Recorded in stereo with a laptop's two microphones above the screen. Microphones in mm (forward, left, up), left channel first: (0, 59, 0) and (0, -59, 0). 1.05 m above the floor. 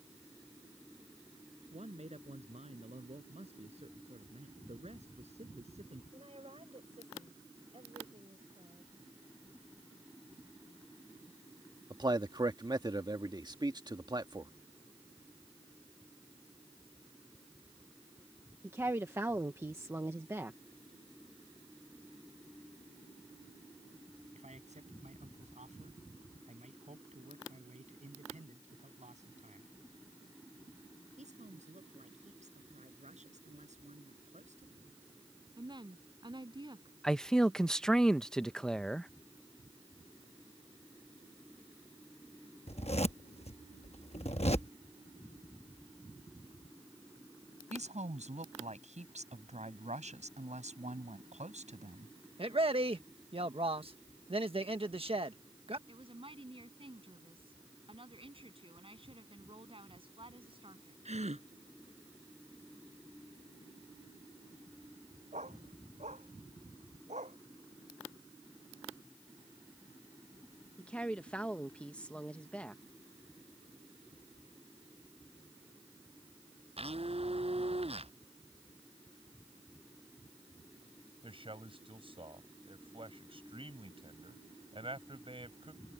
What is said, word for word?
One made up one's mind the lone wolf must be a certain sort of man. The rest was simply sipping. When I arrived at Sisson, everything was quiet. Apply the correct method of everyday speech to the platform. He carried a fowling piece slung at his back. If I accepted my uncle's offer, I might hope to work my way to independence without loss of time. These homes look like heaps of live rushes unless one were close to them. And then, an idea. I feel constrained to declare. These homes looked like heaps of dried rushes unless one went close to them. Get ready, yelled Ross. Then as they entered the shed, go. It was a mighty near thing, Jervis. Another inch or two, and I should have been rolled out as flat as a starfish. He carried a fowling piece slung at his back. Their shell is still soft, their flesh extremely tender, and after they have cooked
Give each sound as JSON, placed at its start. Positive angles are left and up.
{"t": 1.7, "sound": "a man speaking", "side_deg": -65}
{"t": 6.1, "sound": "a woman speaking", "side_deg": -60}
{"t": 11.9, "sound": "a man speaking", "side_deg": -35}
{"t": 18.6, "sound": "a woman speaking", "side_deg": -25}
{"t": 24.4, "sound": "a man speaking", "side_deg": -80}
{"t": 31.2, "sound": "a woman speaking", "side_deg": -85}
{"t": 35.6, "sound": "a woman speaking", "side_deg": -40}
{"t": 37.0, "sound": "a man speaking", "side_deg": 5}
{"t": 42.7, "sound": "a zipper", "side_deg": 65}
{"t": 47.7, "sound": "a woman speaking", "side_deg": -85}
{"t": 52.4, "sound": "a man speaking", "side_deg": -55}
{"t": 55.9, "sound": "a woman speaking", "side_deg": -50}
{"t": 61.0, "sound": "a gasp", "side_deg": -75}
{"t": 65.3, "sound": "a dog barking", "side_deg": -85}
{"t": 70.8, "sound": "a woman speaking", "side_deg": 10}
{"t": 76.8, "sound": "a blender", "side_deg": -60}
{"t": 81.2, "sound": "a man speaking", "side_deg": -50}